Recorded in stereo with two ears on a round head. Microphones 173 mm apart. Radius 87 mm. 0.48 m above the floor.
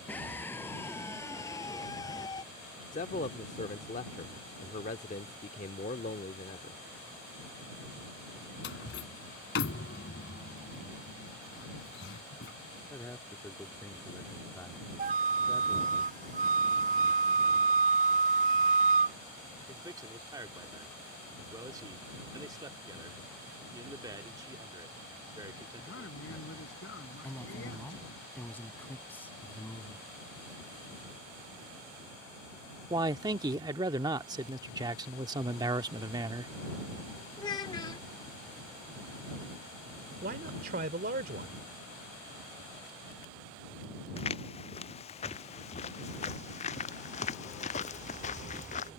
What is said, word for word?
Several of her servants left her, and her residence became more lonely than ever. Perhaps it's a good thing to let him back. That will be. His vixen was tired by then, as well as he, and they slept together, he in the bed and she under it, very contented. And that very night, there was an eclipse of the moon. Why, thank ye, I'd rather not, said Mister Jackson with some embarrassment of manner. Why not try the large one?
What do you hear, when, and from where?
0.1 s a scream: 10° left (ahead or behind); by 2.5 s 20° left (ahead or behind)
2.9 s a man speaking: 40° left (ahead or behind)
8.6 s a door slam: 60° left (ahead or behind)
12.9 s a man speaking: 10° left (ahead or behind)
15.0 s a flute: 45° right (ahead or behind)
19.7 s a man speaking: 20° right (ahead or behind)
25.8 s a man speaking: 70° left (ahead or behind)
27.2 s a man speaking: 10° left (ahead or behind)
32.9 s a man speaking: 20° right (ahead or behind)
37.4 s a child speaking: 20° left (ahead or behind)
40.2 s a man speaking: 50° right (ahead or behind)
44.2 s footsteps: 30° left (ahead or behind); by 48.9 s 40° left (ahead or behind)